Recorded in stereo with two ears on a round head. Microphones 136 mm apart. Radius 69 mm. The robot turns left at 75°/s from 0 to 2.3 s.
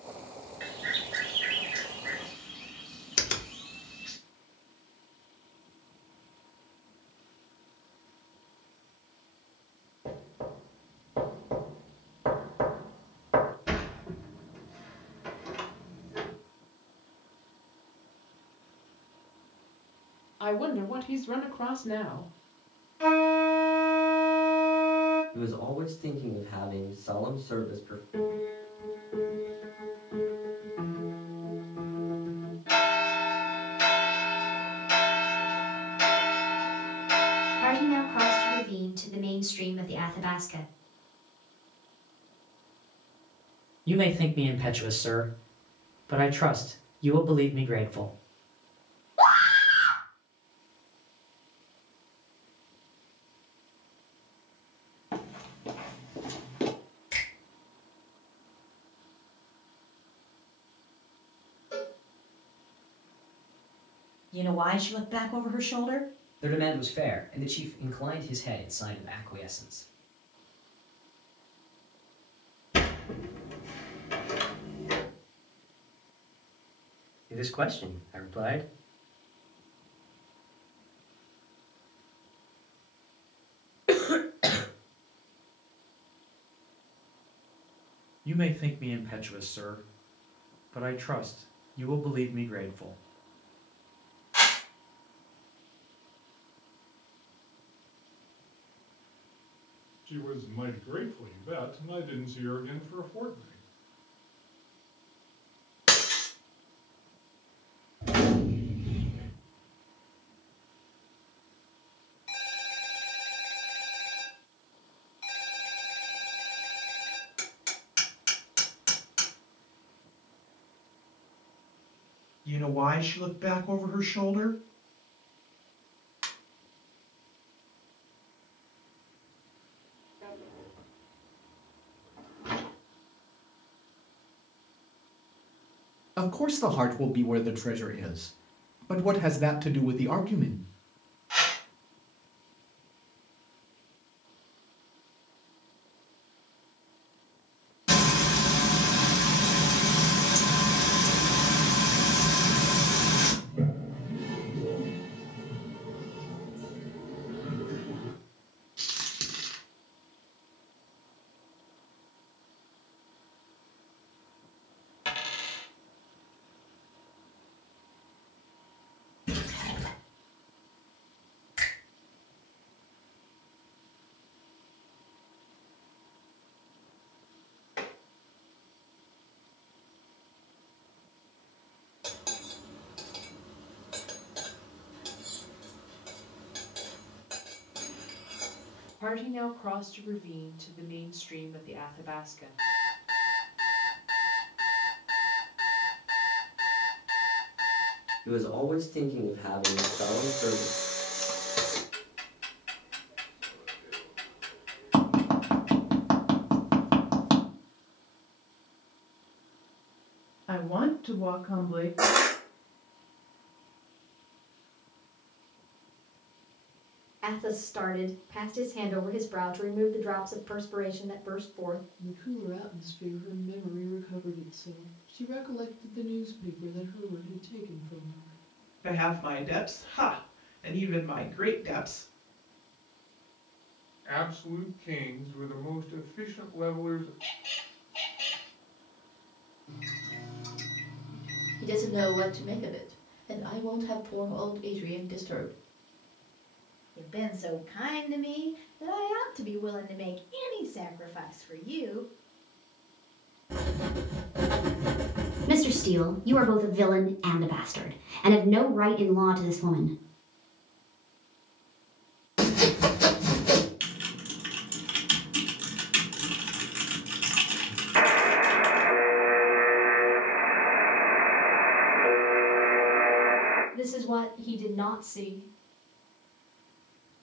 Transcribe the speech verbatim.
I wonder what he's run across now. He was always thinking of having solemn service performed. Party now crossed a ravine to the main stream of the Athabasca. You may think me impetuous, sir, but I trust you will believe me grateful. You know why she looked back over her shoulder? Their demand was fair, and the chief inclined his head in sign of acquiescence. This question, I replied. You may think me impetuous, sir, but I trust you will believe me grateful. She was mighty grateful, you bet, and I didn't see her again for a fortnight. You know why she looked back over her shoulder? Of course the heart will be where the treasure is. But what has that to do with the argument? Party now crossed a ravine to the main stream of the Athabasca. He was always thinking of having a solemn service. I want to walk humbly. Athos started, passed his hand over his brow to remove the drops of perspiration that burst forth. In the cooler atmosphere, her memory recovered itself. She recollected the newspaper that Hereward had taken from her. I have my depths, ha! And even my great depths. Absolute kings were the most efficient levelers. He doesn't know what to make of it, and I won't have poor old Adrian disturbed. You've been so kind to me that I ought to be willing to make any sacrifice for you. Mister Steele, you are both a villain and a bastard, and have no right in law to this woman. This is what he did not see.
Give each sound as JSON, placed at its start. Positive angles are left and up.
{"t": 0.6, "sound": "a bird", "side_deg": -55, "distance_m": 0.6}
{"t": 3.2, "sound": "a finger snap", "side_deg": 60, "distance_m": 0.5}
{"t": 10.1, "sound": "knocking", "side_deg": -30, "distance_m": 1.0}
{"t": 13.7, "sound": "a sliding door", "side_deg": 0, "distance_m": 1.0}
{"t": 20.4, "sound": "a woman speaking", "side_deg": 35, "distance_m": 0.6}
{"t": 23.0, "sound": "a flute", "side_deg": 10, "distance_m": 0.5}
{"t": 25.3, "sound": "a man speaking", "side_deg": 60, "distance_m": 2.0}
{"t": 28.1, "sound": "a piano", "side_deg": 45, "distance_m": 1.6}
{"t": 32.7, "sound": "a bell", "side_deg": 60, "distance_m": 1.2}
{"t": 37.6, "sound": "a woman speaking", "side_deg": 60, "distance_m": 2.0}
{"t": 43.9, "sound": "a man speaking", "side_deg": -35, "distance_m": 0.7}
{"t": 49.2, "sound": "a scream", "side_deg": 35, "distance_m": 1.1}
{"t": 55.1, "sound": "running footsteps", "side_deg": 50, "distance_m": 1.5}
{"t": 57.1, "sound": "a finger snap", "side_deg": 70, "distance_m": 1.7}
{"t": 61.7, "sound": "a cowbell", "side_deg": 20, "distance_m": 1.0}
{"t": 64.3, "sound": "a man speaking", "side_deg": 25, "distance_m": 1.1}
{"t": 66.4, "sound": "a man speaking", "side_deg": 50, "distance_m": 2.0}
{"t": 72.7, "sound": "a sliding door", "side_deg": 50, "distance_m": 0.6}
{"t": 77.3, "sound": "a man speaking", "side_deg": -5, "distance_m": 1.1}
{"t": 83.9, "sound": "a cough", "side_deg": 25, "distance_m": 0.7}
{"t": 88.2, "sound": "a man speaking", "side_deg": -10, "distance_m": 0.6}
{"t": 94.3, "sound": "a whoosh", "side_deg": 15, "distance_m": 0.8}
{"t": 100.1, "sound": "a man speaking", "side_deg": 45, "distance_m": 1.1}
{"t": 105.9, "sound": "breaking glass", "side_deg": 65, "distance_m": 0.7}
{"t": 108.0, "sound": "a gunshot", "side_deg": -55, "distance_m": 0.7}
{"t": 112.3, "sound": "a ringtone", "side_deg": 85, "distance_m": 1.6}
{"t": 117.4, "sound": "hammering", "side_deg": 65, "distance_m": 1.8}
{"t": 122.5, "sound": "a man speaking", "side_deg": 65, "distance_m": 1.1}
{"t": 126.2, "sound": "a ringtone", "side_deg": -15, "distance_m": 0.6}
{"t": 130.2, "sound": "a drawer", "side_deg": -30, "distance_m": 1.2}
{"t": 136.2, "sound": "a man speaking", "side_deg": -5, "distance_m": 0.6}
{"t": 141.3, "sound": "a whoosh", "side_deg": -5, "distance_m": 1.2}
{"t": 147.9, "sound": "frying", "side_deg": 65, "distance_m": 1.5}
{"t": 153.4, "sound": "a toilet flushing", "side_deg": -35, "distance_m": 1.1}
{"t": 158.8, "sound": "a crack", "side_deg": -30, "distance_m": 0.7}
{"t": 165.1, "sound": "a dropped coin", "side_deg": 35, "distance_m": 0.7}
{"t": 169.3, "sound": "a splash", "side_deg": 70, "distance_m": 1.8}
{"t": 171.6, "sound": "a finger snap", "side_deg": 55, "distance_m": 2.0}
{"t": 177.8, "sound": "tapping", "side_deg": 85, "distance_m": 0.9}
{"t": 182.0, "sound": "cutlery clinking", "side_deg": -5, "distance_m": 0.9}
{"t": 189.0, "sound": "a woman speaking", "side_deg": 20, "distance_m": 1.3}
{"t": 192.6, "sound": "an alarm clock", "side_deg": 80, "distance_m": 0.8}
{"t": 198.2, "sound": "a man speaking", "side_deg": 60, "distance_m": 1.6}
{"t": 199.6, "sound": "a camera shutter", "side_deg": 5, "distance_m": 0.6}
{"t": 201.9, "sound": "ticking", "side_deg": 45, "distance_m": 1.1}
{"t": 204.9, "sound": "tapping", "side_deg": -25, "distance_m": 0.6}
{"t": 210.5, "sound": "a woman speaking", "side_deg": 30, "distance_m": 0.8}
{"t": 212.0, "sound": "crushing", "side_deg": -20, "distance_m": 0.7}
{"t": 217.2, "sound": "a woman speaking", "side_deg": -10, "distance_m": 1.1}
{"t": 222.0, "sound": "a woman speaking", "side_deg": 60, "distance_m": 1.2}
{"t": 228.8, "sound": "a woman speaking", "side_deg": 75, "distance_m": 1.8}
{"t": 234.1, "sound": "a man speaking", "side_deg": 75, "distance_m": 1.7}
{"t": 237.2, "sound": "a squeak", "side_deg": 45, "distance_m": 0.6}
{"t": 239.7, "sound": "a microwave", "side_deg": 50, "distance_m": 1.1}
{"t": 241.6, "sound": "a woman speaking", "side_deg": 55, "distance_m": 1.5}
{"t": 247.0, "sound": "a woman speaking", "side_deg": 40, "distance_m": 1.0}
{"t": 253.5, "sound": "writing", "side_deg": -15, "distance_m": 0.5}
{"t": 255.5, "sound": "a woman speaking", "side_deg": -40, "distance_m": 0.7}
{"t": 262.4, "sound": "sawing", "side_deg": 65, "distance_m": 1.2}
{"t": 263.8, "sound": "typing on a keyboard", "side_deg": -10, "distance_m": 0.7}
{"t": 267.9, "sound": "a buzzer", "side_deg": -50, "distance_m": 0.9}
{"t": 273.7, "sound": "a woman speaking", "side_deg": 65, "distance_m": 1.1}